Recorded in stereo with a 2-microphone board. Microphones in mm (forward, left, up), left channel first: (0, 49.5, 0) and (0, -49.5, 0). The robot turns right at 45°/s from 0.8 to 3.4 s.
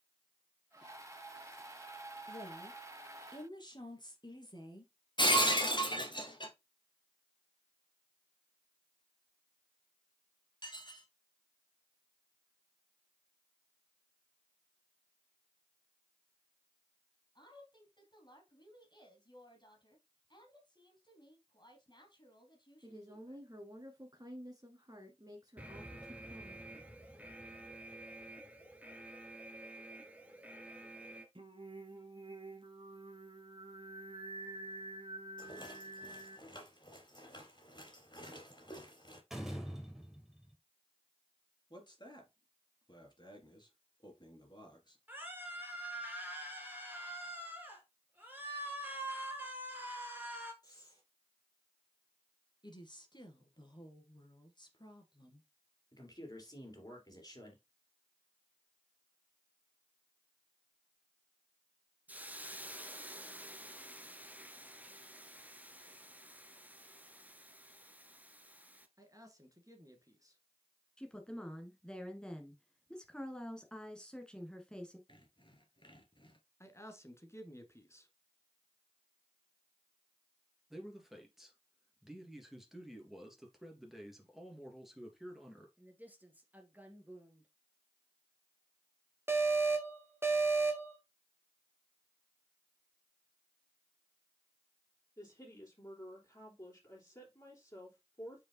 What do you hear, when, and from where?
2.3 s a woman speaking: 75° left, 2.5 m; by 4.9 s 130° left, 2.5 m
5.2 s breaking glass: 45° left (ahead or behind), 1.5 m
10.6 s dishes clattering: 45° left (ahead or behind), 1.1 m
17.4 s a woman speaking: 45° left (ahead or behind), 3.5 m
22.8 s a woman speaking: 40° right (ahead or behind), 1.4 m
25.6 s an alarm: 15° right (ahead or behind), 1.5 m
31.4 s singing: 55° right (ahead or behind), 1.4 m
35.4 s a rattle: 45° left (ahead or behind), 3.5 m
39.3 s a door slam: 5° right (ahead or behind), 2.5 m
41.7 s a man speaking: 45° left (ahead or behind), 2.5 m
45.1 s a scream: 20° right (ahead or behind), 3 m
50.6 s breathing: 35° left (ahead or behind), 2.5 m
52.6 s a woman speaking: 45° left (ahead or behind), 2 m
55.9 s a man speaking: 40° left (ahead or behind), 3.5 m
62.1 s a hiss: 15° right (ahead or behind), 1.0 m
69.0 s a man speaking: 35° right (ahead or behind), 2 m
71.0 s a woman speaking: 5° left (ahead or behind), 1.1 m
75.1 s sawing: 50° left (ahead or behind), 1.6 m
76.6 s a man speaking: 25° left (ahead or behind), 1.3 m
80.7 s a man speaking: 5° right (ahead or behind), 2.5 m
85.8 s a woman speaking: 15° right (ahead or behind), 2.0 m
89.3 s an alarm: 25° right (ahead or behind), 1.4 m
95.2 s a woman speaking: 35° left (ahead or behind), 3 m